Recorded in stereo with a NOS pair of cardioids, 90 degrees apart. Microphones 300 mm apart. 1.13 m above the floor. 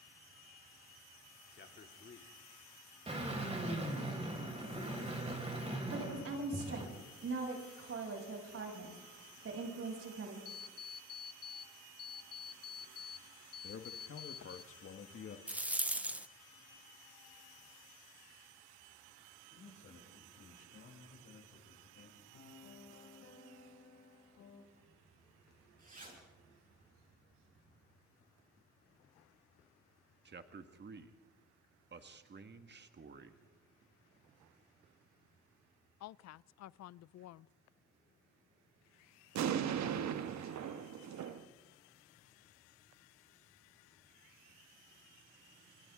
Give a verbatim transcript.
Chapter three. But it was Alan's strength, not its correlative hardness, that influenced his numbers. They are but counterparts one of the other. Chapter three. A Strange Story. All cats are fond of warmth.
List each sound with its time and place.
1.5 s a man speaking: 40° left, 3 m
3.1 s a drill: 20° right, 5.5 m
5.9 s a woman speaking: 50° right, 8 m
10.4 s an alarm clock: 55° left, 0.8 m
13.6 s a man speaking: 45° left, 1.5 m
15.5 s a rattle: 5° right, 0.5 m
19.5 s a man speaking: 45° left, 8.5 m
22.3 s a piano: 65° left, 7 m
24.7 s a zipper: 30° right, 9.5 m
30.2 s a man speaking: 35° right, 1.8 m
36.0 s a woman speaking: 65° left, 0.6 m
39.4 s an explosion: 65° right, 1.3 m